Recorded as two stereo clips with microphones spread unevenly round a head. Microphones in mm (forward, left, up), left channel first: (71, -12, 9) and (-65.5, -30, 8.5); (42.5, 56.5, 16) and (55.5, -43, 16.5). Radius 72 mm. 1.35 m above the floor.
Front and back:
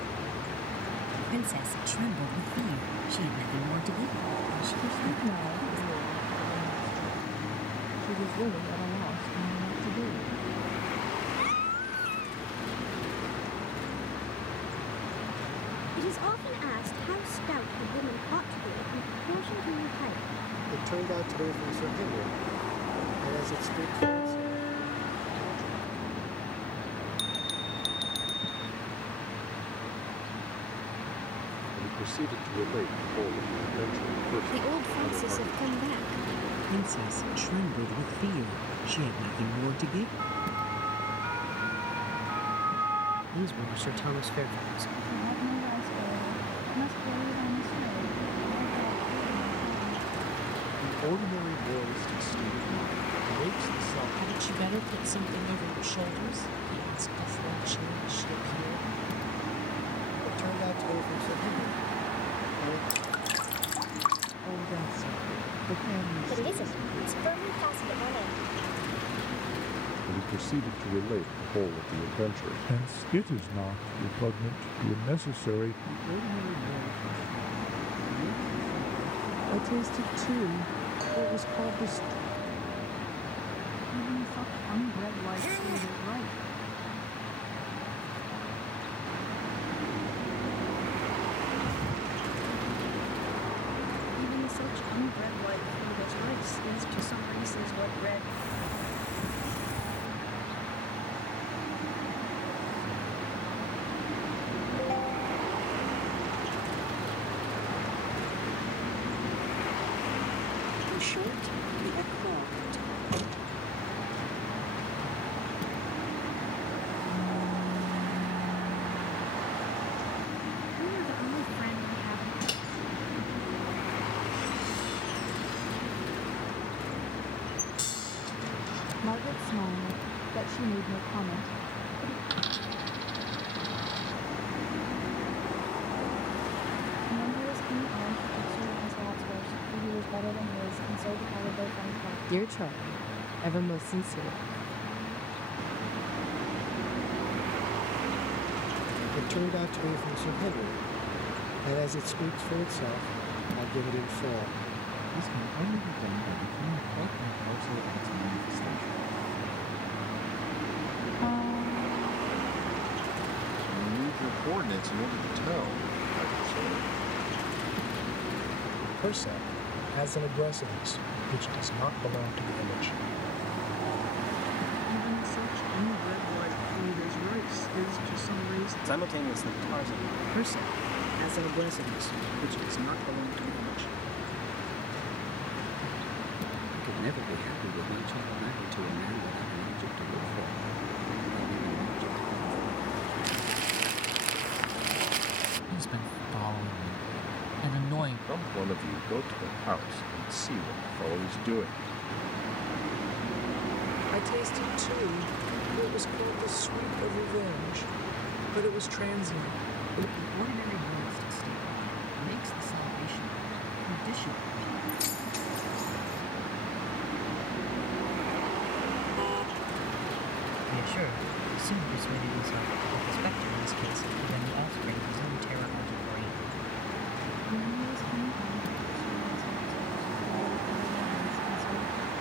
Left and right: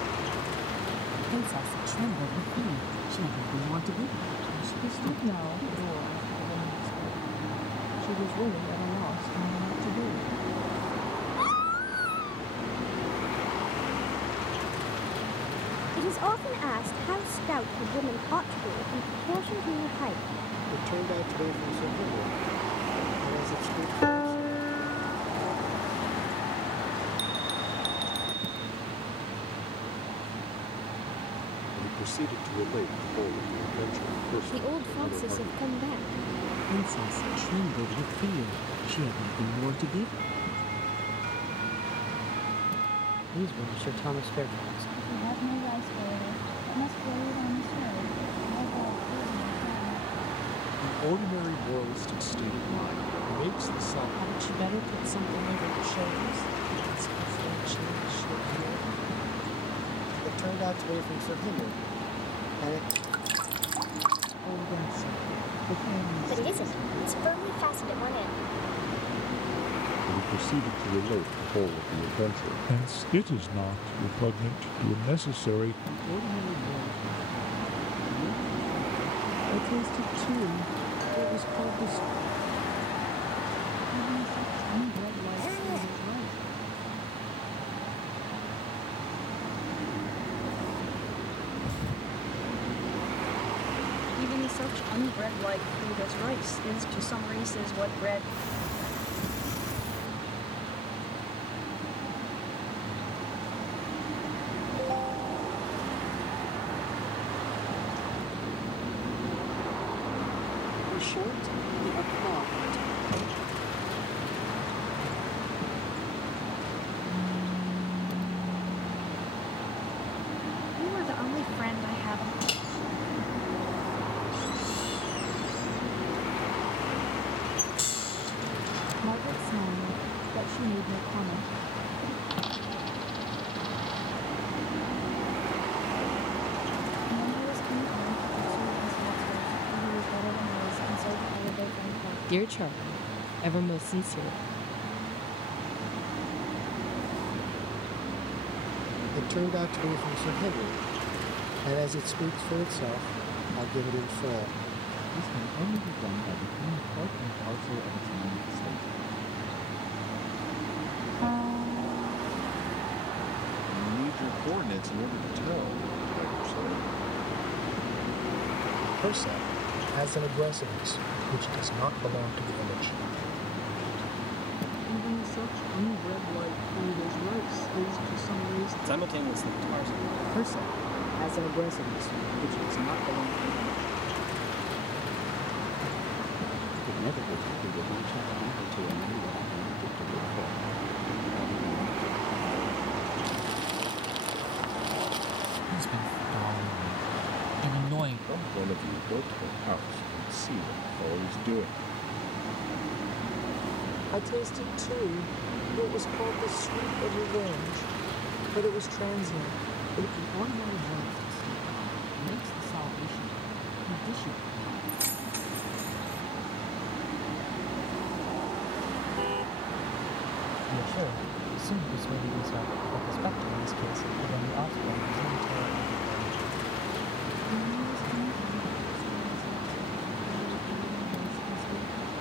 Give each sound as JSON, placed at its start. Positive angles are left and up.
{"t": 1.1, "sound": "a woman speaking", "azimuth_deg": -145}
{"t": 4.8, "sound": "a woman speaking", "azimuth_deg": 70}
{"t": 11.4, "sound": "a baby crying", "azimuth_deg": 55}
{"t": 16.0, "sound": "a woman speaking", "azimuth_deg": 25}
{"t": 20.7, "sound": "a man speaking", "azimuth_deg": -105}
{"t": 24.0, "sound": "a piano", "azimuth_deg": 50}
{"t": 27.2, "sound": "a bell", "azimuth_deg": -85}
{"t": 31.8, "sound": "a man speaking", "azimuth_deg": 105}
{"t": 34.5, "sound": "a woman speaking", "azimuth_deg": -135}
{"t": 36.5, "sound": "a woman speaking", "azimuth_deg": -135}
{"t": 40.2, "sound": "a siren", "azimuth_deg": -105}
{"t": 43.3, "sound": "a man speaking", "azimuth_deg": 180}
{"t": 45.0, "sound": "a woman speaking", "azimuth_deg": 145}
{"t": 50.8, "sound": "a man speaking", "azimuth_deg": 70}
{"t": 54.2, "sound": "a woman speaking", "azimuth_deg": -135}
{"t": 60.2, "sound": "a man speaking", "azimuth_deg": 40}
{"t": 62.9, "sound": "dripping", "azimuth_deg": -45}
{"t": 64.4, "sound": "a woman speaking", "azimuth_deg": 95}
{"t": 66.3, "sound": "a woman speaking", "azimuth_deg": 65}
{"t": 70.1, "sound": "a man speaking", "azimuth_deg": 100}
{"t": 72.7, "sound": "a man speaking", "azimuth_deg": 80}
{"t": 75.9, "sound": "a man speaking", "azimuth_deg": 150}
{"t": 79.5, "sound": "a woman speaking", "azimuth_deg": -110}
{"t": 81.0, "sound": "a chime", "azimuth_deg": -120}
{"t": 83.9, "sound": "a woman speaking", "azimuth_deg": -70}
{"t": 85.3, "sound": "a squeak", "azimuth_deg": 170}
{"t": 91.6, "sound": "a thud", "azimuth_deg": 70}
{"t": 94.2, "sound": "a woman speaking", "azimuth_deg": 15}
{"t": 98.3, "sound": "a sliding door", "azimuth_deg": 70}
{"t": 104.8, "sound": "a ringtone", "azimuth_deg": -40}
{"t": 110.9, "sound": "a woman speaking", "azimuth_deg": 155}
{"t": 113.1, "sound": "a crack", "azimuth_deg": -130}
{"t": 117.1, "sound": "a pop", "azimuth_deg": 10}
{"t": 120.8, "sound": "a woman speaking", "azimuth_deg": 0}
{"t": 122.4, "sound": "a microwave", "azimuth_deg": 70}
{"t": 129.0, "sound": "a woman speaking", "azimuth_deg": -55}
{"t": 132.3, "sound": "a dropped coin", "azimuth_deg": -175}
{"t": 137.1, "sound": "a woman speaking", "azimuth_deg": 105}
{"t": 142.3, "sound": "a woman speaking", "azimuth_deg": 80}
{"t": 149.2, "sound": "a man speaking", "azimuth_deg": -40}
{"t": 155.1, "sound": "a man speaking", "azimuth_deg": -155}
{"t": 161.2, "sound": "a piano", "azimuth_deg": -45}
{"t": 163.7, "sound": "a man speaking", "azimuth_deg": -115}
{"t": 168.8, "sound": "a man speaking", "azimuth_deg": -40}
{"t": 174.9, "sound": "a woman speaking", "azimuth_deg": 165}
{"t": 178.8, "sound": "a man speaking", "azimuth_deg": -55}
{"t": 180.2, "sound": "a man speaking", "azimuth_deg": 170}
{"t": 186.7, "sound": "a man speaking", "azimuth_deg": 160}
{"t": 193.2, "sound": "crumpling", "azimuth_deg": -145}
{"t": 195.7, "sound": "a man speaking", "azimuth_deg": -50}
{"t": 198.3, "sound": "a man speaking", "azimuth_deg": -85}
{"t": 204.1, "sound": "a woman speaking", "azimuth_deg": 165}
{"t": 210.2, "sound": "a man speaking", "azimuth_deg": -145}
{"t": 214.9, "sound": "keys jangling", "azimuth_deg": -10}
{"t": 219.2, "sound": "a car horn", "azimuth_deg": -120}
{"t": 220.7, "sound": "a man speaking", "azimuth_deg": -145}
{"t": 227.5, "sound": "a woman speaking", "azimuth_deg": -110}